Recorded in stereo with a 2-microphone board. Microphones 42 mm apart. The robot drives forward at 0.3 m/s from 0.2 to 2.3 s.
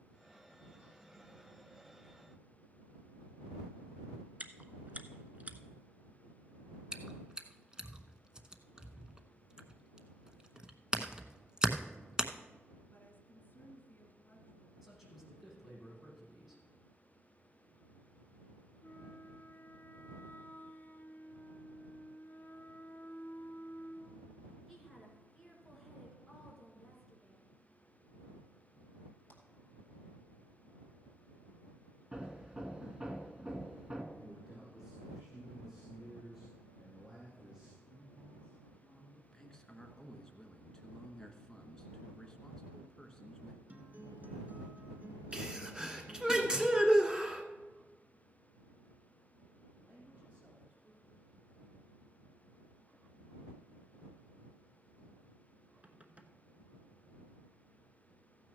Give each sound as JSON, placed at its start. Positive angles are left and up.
{"t": 4.4, "sound": "chewing", "side_deg": -40, "distance_m": 0.7}
{"t": 6.9, "sound": "chewing", "side_deg": -20, "distance_m": 0.8}
{"t": 12.9, "sound": "a woman speaking", "side_deg": 50, "distance_m": 2.0}
{"t": 14.8, "sound": "a man speaking", "side_deg": -5, "distance_m": 5.0}
{"t": 18.8, "sound": "a flute", "side_deg": 50, "distance_m": 0.6}
{"t": 24.7, "sound": "a woman speaking", "side_deg": -5, "distance_m": 1.8}
{"t": 29.3, "sound": "a clap", "side_deg": 35, "distance_m": 2.5}
{"t": 32.1, "sound": "hammering", "side_deg": -20, "distance_m": 1.3}
{"t": 34.1, "sound": "a man speaking", "side_deg": -15, "distance_m": 5.5}
{"t": 37.9, "sound": "a man speaking", "side_deg": -55, "distance_m": 3.5}
{"t": 39.3, "sound": "a man speaking", "side_deg": 10, "distance_m": 1.3}
{"t": 43.7, "sound": "a guitar", "side_deg": -40, "distance_m": 1.1}
{"t": 45.3, "sound": "a sneeze", "side_deg": -20, "distance_m": 1.6}
{"t": 49.8, "sound": "a man speaking", "side_deg": -35, "distance_m": 4.5}
{"t": 55.8, "sound": "knocking", "side_deg": -35, "distance_m": 1.0}